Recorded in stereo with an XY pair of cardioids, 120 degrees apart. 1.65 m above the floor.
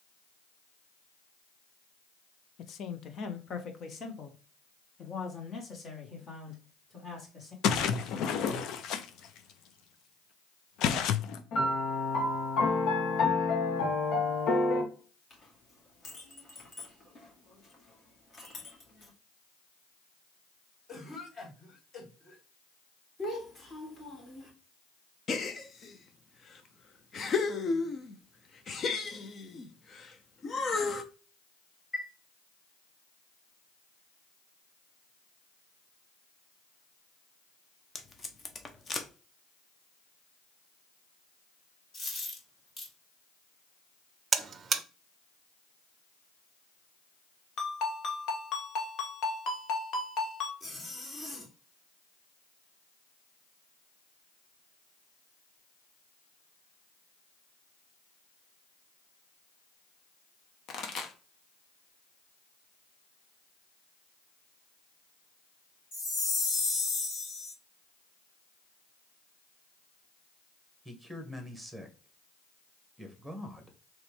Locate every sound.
2.6 s a man speaking: 60° left, 0.7 m; by 7.5 s 35° left, 3 m
7.6 s a splash: 70° left, 0.7 m
11.5 s a piano: 70° left, 1.9 m
15.3 s a clink: 35° left, 2.5 m
20.9 s a cough: 35° left, 3.5 m
23.2 s a child speaking: 30° left, 3 m
25.3 s a gasp: 35° left, 0.8 m
31.9 s a chime: 20° left, 3 m
38.0 s tape being pulled: 25° left, 1.0 m
41.9 s a dropped coin: 30° left, 3.5 m
44.3 s a buzzer: 40° right, 0.5 m
47.6 s a ringtone: 65° left, 1.6 m
50.6 s a zipper: 35° left, 3 m
60.7 s a pop: 50° left, 1.2 m
65.9 s a chime: 65° left, 2.5 m
70.8 s a man speaking: 5° right, 1.5 m